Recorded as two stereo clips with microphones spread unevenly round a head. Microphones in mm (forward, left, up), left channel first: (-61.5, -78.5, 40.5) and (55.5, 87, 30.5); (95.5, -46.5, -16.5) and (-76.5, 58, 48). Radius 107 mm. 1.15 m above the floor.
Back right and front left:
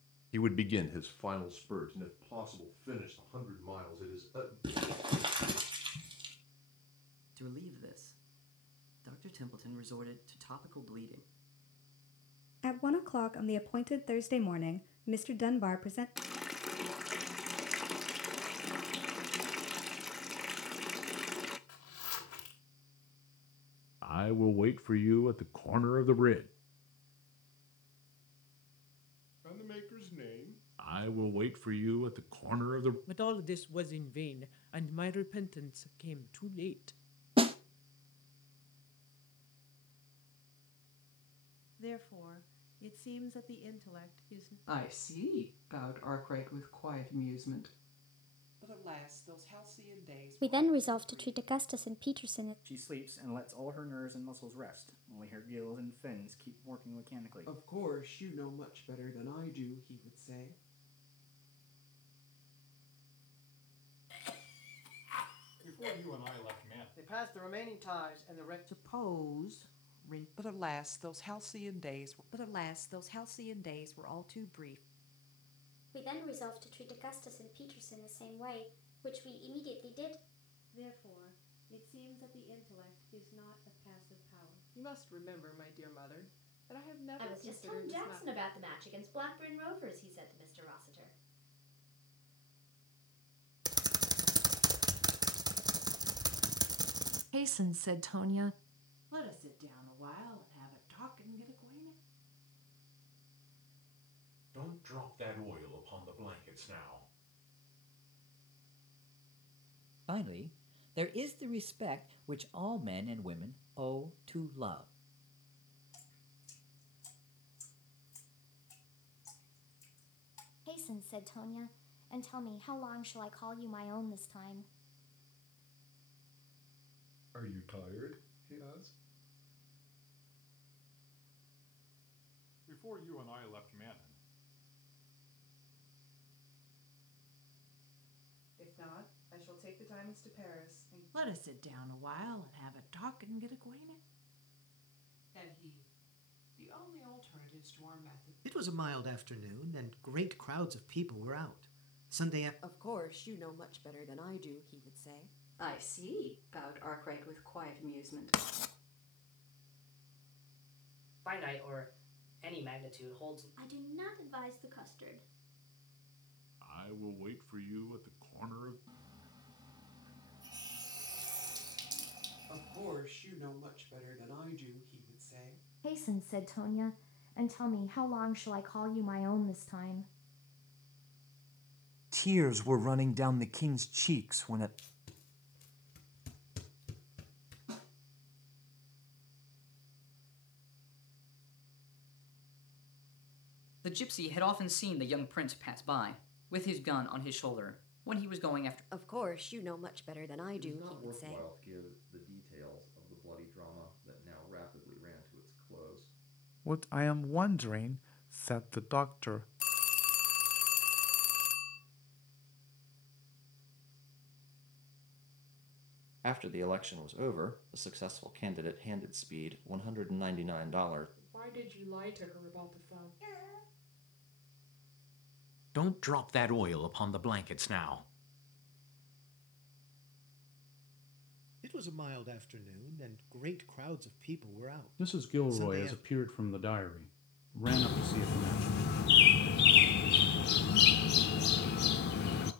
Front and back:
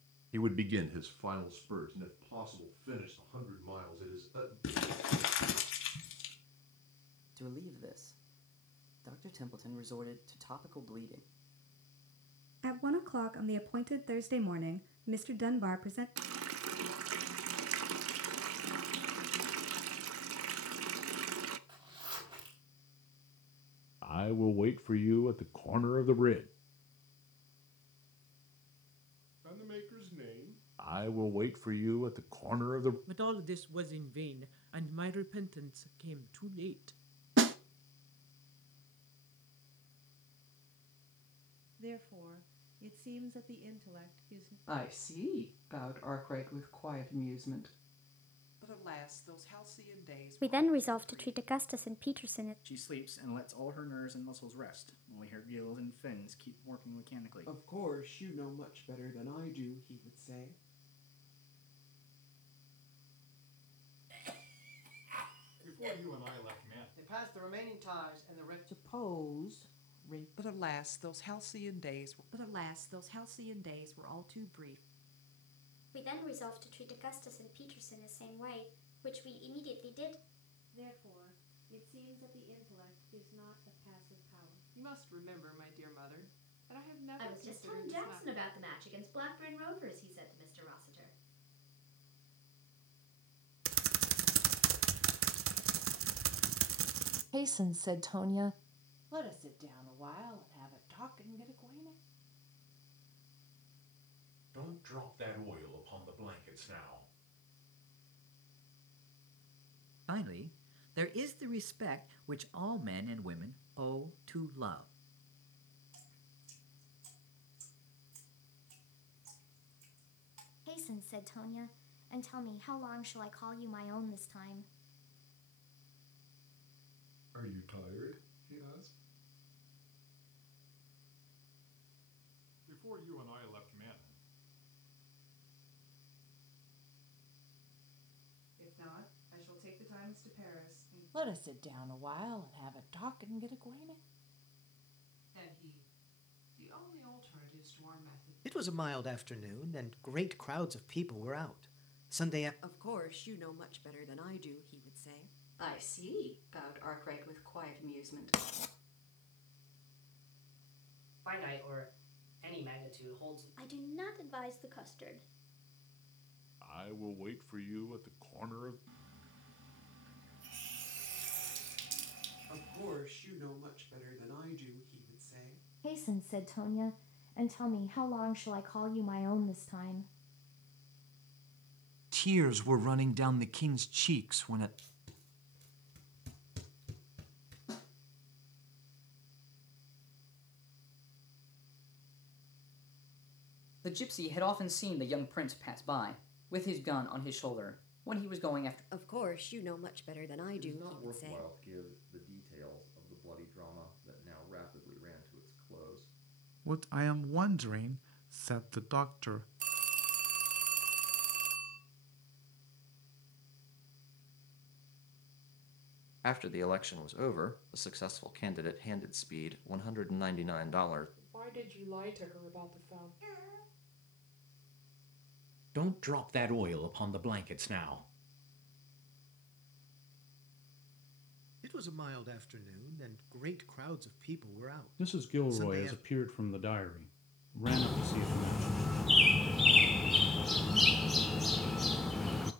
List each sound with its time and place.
0.3 s a man speaking: 115° right, 0.9 m; by 4.5 s 125° left, 6.5 m
4.6 s crumpling: 15° right, 2 m
7.4 s a man speaking: 75° left, 1.6 m
12.6 s a woman speaking: 170° right, 0.9 m
16.2 s a running tap: 145° left, 0.6 m
21.7 s a zipper: 145° right, 3.5 m
24.0 s a man speaking: 85° right, 0.5 m
29.4 s a man speaking: 170° right, 3 m
30.8 s a man speaking: 70° left, 1.0 m
33.1 s a woman speaking: straight behind, 0.7 m
37.4 s a snare drum: 120° left, 0.8 m
41.8 s a woman speaking: 160° right, 1.5 m
44.7 s a woman speaking: 115° right, 1.8 m
48.6 s a woman speaking: 5° right, 2.5 m
50.4 s a woman speaking: 35° left, 0.6 m
52.6 s a man speaking: 25° right, 1.9 m
57.5 s a woman speaking: 85° right, 1.7 m
64.1 s a cough: 155° right, 2.5 m
65.6 s a man speaking: 170° left, 7.5 m
67.0 s a man speaking: 155° left, 4 m
68.7 s a woman speaking: 100° right, 0.8 m
70.4 s a woman speaking: 30° right, 0.9 m
72.3 s a woman speaking: 170° right, 1.0 m
75.9 s a woman speaking: 55° right, 4.5 m
80.7 s a woman speaking: straight behind, 3.5 m
84.8 s a woman speaking: 160° left, 2.5 m
87.2 s a woman speaking: 115° left, 5.5 m
93.7 s typing on a keyboard: 120° left, 0.7 m
97.3 s a woman speaking: 75° left, 0.8 m
99.1 s a woman speaking: 75° left, 2.5 m
104.5 s a man speaking: 115° left, 5.5 m
110.1 s a man speaking: 120° left, 0.8 m
115.9 s dripping: 160° left, 9 m
120.7 s a woman speaking: 60° right, 1.4 m
127.3 s a man speaking: 135° left, 5 m
132.7 s a man speaking: 155° left, 2.5 m
138.6 s a woman speaking: 160° left, 6 m
141.1 s a woman speaking: 75° left, 1.2 m
145.3 s a woman speaking: 170° left, 8 m
148.4 s a man speaking: 55° left, 1.0 m
152.6 s a woman speaking: 50° right, 1.4 m
155.6 s a woman speaking: 45° right, 4.5 m
158.3 s writing: 95° right, 0.9 m
161.2 s a man speaking: 140° left, 6.5 m
163.6 s a woman speaking: 55° left, 3 m
166.6 s a man speaking: 60° left, 1.2 m
168.9 s a running tap: 125° left, 1.3 m
172.5 s a woman speaking: 115° left, 6.5 m
175.8 s a woman speaking: 80° right, 1.2 m
182.1 s a man speaking: 130° left, 0.6 m
184.8 s tape being pulled: 175° right, 2.5 m
187.7 s a snare drum: 45° left, 3 m
193.8 s a man speaking: 105° right, 1.5 m
198.9 s a woman speaking: 30° right, 1.0 m
200.6 s a man speaking: 100° left, 1.7 m
206.7 s a man speaking: 155° left, 0.6 m
209.6 s a phone ringing: 170° right, 0.9 m
216.2 s a man speaking: straight ahead, 1.1 m
221.2 s a woman speaking: 95° left, 4.5 m
223.2 s a child speaking: 170° left, 5 m
225.8 s a man speaking: 160° right, 0.8 m
231.6 s a man speaking: 105° left, 0.9 m
235.0 s a man speaking: 60° right, 0.9 m
237.7 s a bird: 140° right, 1.0 m